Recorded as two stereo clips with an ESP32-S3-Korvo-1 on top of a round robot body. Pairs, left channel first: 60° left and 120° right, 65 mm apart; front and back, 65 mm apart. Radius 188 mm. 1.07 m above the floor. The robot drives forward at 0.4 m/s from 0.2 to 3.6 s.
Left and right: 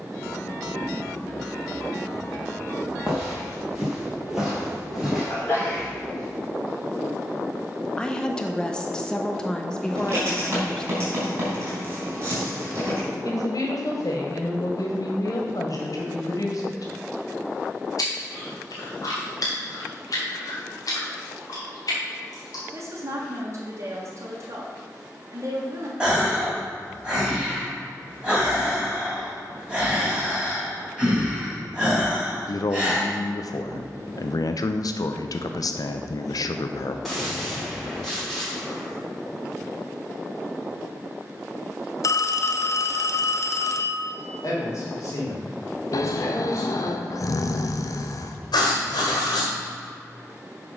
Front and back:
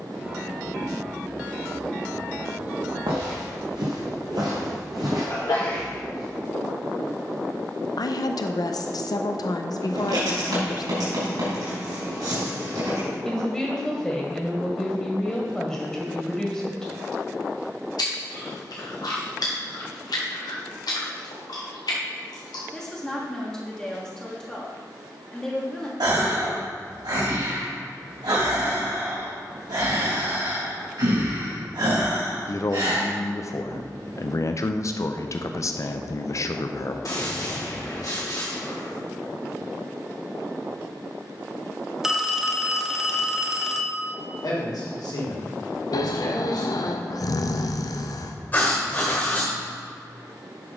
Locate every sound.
3.1 s footsteps: 160° left, 1.9 m; by 6.3 s 15° right, 1.1 m
5.3 s a sneeze: straight ahead, 2.5 m
8.0 s a woman speaking: 20° right, 0.7 m
9.9 s writing: 170° right, 3.5 m
13.2 s a woman speaking: 80° left, 1.6 m
18.0 s chewing: 25° left, 0.9 m
22.7 s a woman speaking: 80° right, 1.8 m
26.0 s a gasp: 165° left, 2.5 m
32.5 s a man speaking: 40° left, 0.6 m
37.0 s a gunshot: 25° right, 3 m
42.0 s a phone ringing: 95° left, 0.7 m
44.4 s a man speaking: 20° left, 3 m
45.9 s snoring: 25° left, 0.5 m
48.5 s writing: 65° left, 1.6 m